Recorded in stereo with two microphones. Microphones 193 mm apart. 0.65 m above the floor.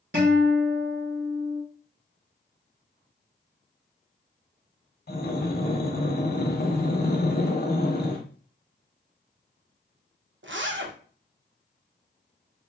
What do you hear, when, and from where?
0.1 s a guitar: 70° right (ahead or behind), 2.5 m
5.1 s breathing: 55° left (ahead or behind), 0.7 m
10.4 s a zipper: 80° right, 0.5 m